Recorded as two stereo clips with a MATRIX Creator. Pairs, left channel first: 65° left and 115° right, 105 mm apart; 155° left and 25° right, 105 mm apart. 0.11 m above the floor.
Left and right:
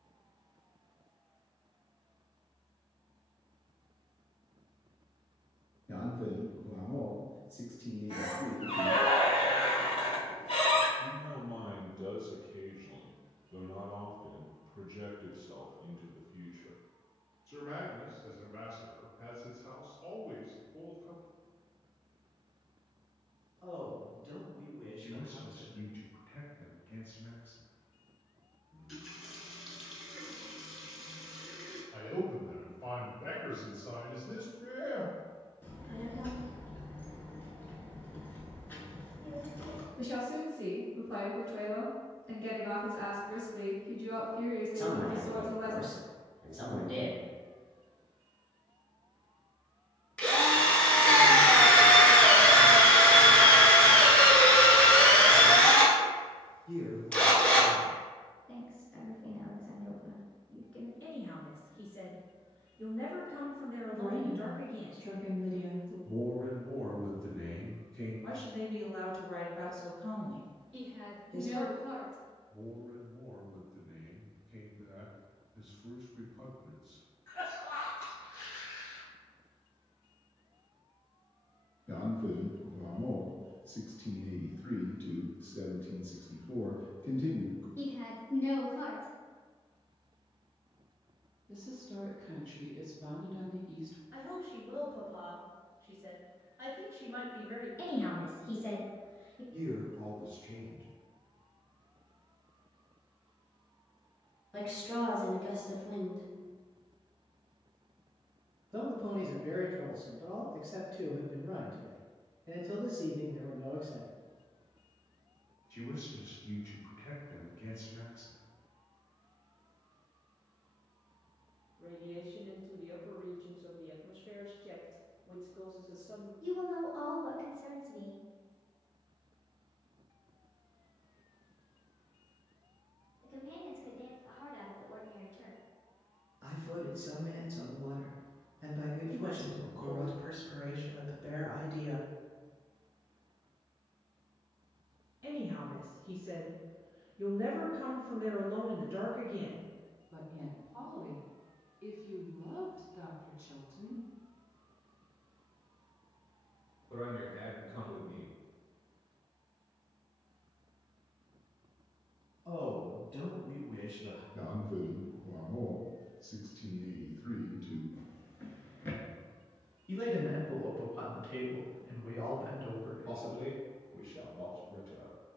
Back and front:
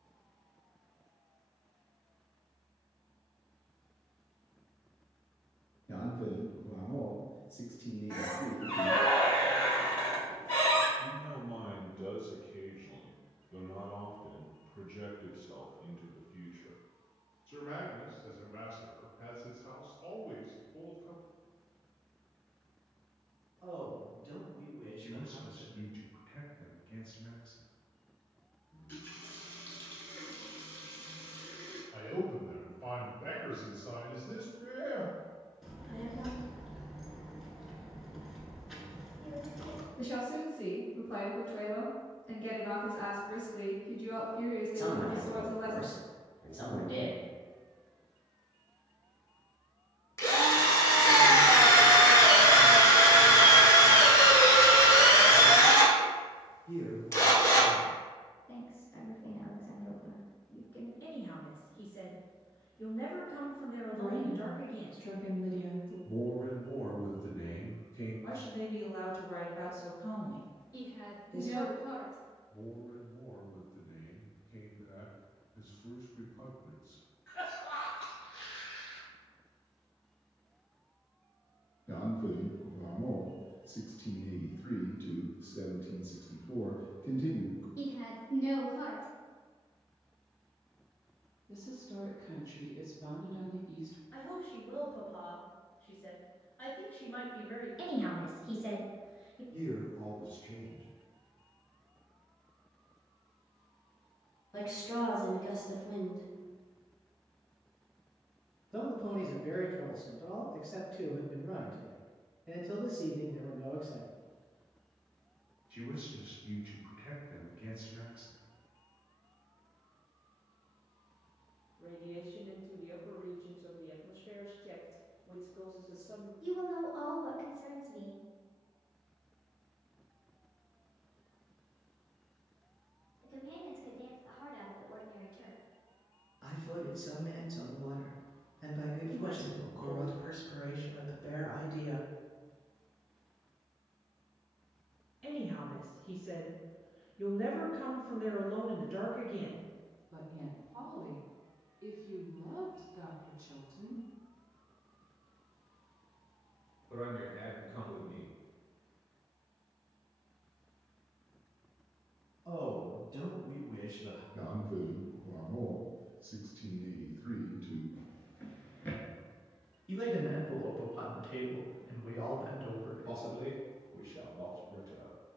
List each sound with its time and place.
5.9 s a man speaking: 115° left, 1.5 m
8.1 s a squeak: 90° left, 1.1 m
11.0 s a man speaking: 115° right, 1.2 m
17.5 s a man speaking: 100° left, 2.0 m
23.6 s a man speaking: 40° right, 1.2 m
25.0 s a man speaking: 90° left, 1.1 m
28.7 s a running tap: 165° left, 0.7 m
31.9 s a man speaking: 50° left, 1.8 m
35.6 s a child speaking: 60° left, 0.6 m
40.0 s a woman speaking: 110° left, 1.4 m
44.7 s a man speaking: 175° left, 1.4 m
50.2 s a drill: 135° left, 0.6 m
56.7 s a man speaking: 165° left, 1.2 m
58.5 s a woman speaking: 130° left, 1.1 m
61.0 s a woman speaking: 120° left, 1.4 m
63.9 s a woman speaking: 155° right, 1.7 m
66.0 s a man speaking: 145° left, 1.5 m
68.2 s a woman speaking: 145° left, 1.2 m
70.7 s a woman speaking: 155° left, 1.9 m
72.5 s a man speaking: 160° left, 1.3 m
77.3 s a cough: 85° left, 1.4 m
81.9 s a man speaking: 120° left, 1.2 m
87.8 s a woman speaking: 120° left, 1.3 m
91.5 s a woman speaking: 165° left, 1.9 m
94.1 s a woman speaking: 145° right, 1.2 m
97.8 s a woman speaking: 60° left, 1.2 m
99.5 s a man speaking: 160° right, 1.4 m
104.5 s a woman speaking: 150° left, 2.0 m
108.7 s a man speaking: 110° right, 1.6 m
115.7 s a man speaking: 40° left, 1.3 m
121.8 s a woman speaking: 170° left, 1.8 m
126.4 s a woman speaking: 60° left, 1.9 m
133.2 s a woman speaking: 115° left, 1.8 m
136.4 s a man speaking: 115° right, 1.2 m
139.1 s a woman speaking: 150° left, 1.9 m
145.2 s a woman speaking: 110° right, 1.7 m
150.1 s a woman speaking: 55° right, 1.2 m
156.9 s a man speaking: 45° left, 1.6 m
162.4 s a man speaking: 5° left, 1.9 m
164.3 s a man speaking: 35° left, 1.6 m
167.9 s a drawer: 105° left, 0.7 m
169.9 s a man speaking: 60° left, 1.5 m
173.1 s a man speaking: 15° left, 1.8 m